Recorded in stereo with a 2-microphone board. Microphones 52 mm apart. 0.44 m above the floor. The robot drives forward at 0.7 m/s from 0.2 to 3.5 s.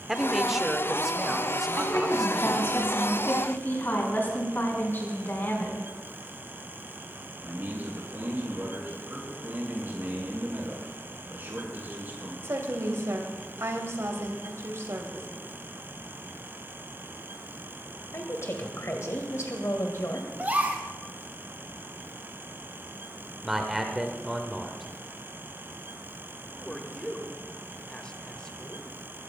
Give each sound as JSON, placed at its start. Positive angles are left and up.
{"t": 0.1, "sound": "a man speaking", "side_deg": -5, "distance_m": 1.0}
{"t": 1.8, "sound": "a woman speaking", "side_deg": 55, "distance_m": 3.5}
{"t": 7.4, "sound": "a man speaking", "side_deg": -40, "distance_m": 5.5}
{"t": 12.4, "sound": "a woman speaking", "side_deg": -65, "distance_m": 2.5}
{"t": 18.1, "sound": "a woman speaking", "side_deg": 60, "distance_m": 2.0}
{"t": 20.4, "sound": "a gasp", "side_deg": -35, "distance_m": 2.0}
{"t": 23.4, "sound": "a man speaking", "side_deg": -10, "distance_m": 1.3}
{"t": 26.5, "sound": "a man speaking", "side_deg": 15, "distance_m": 2.0}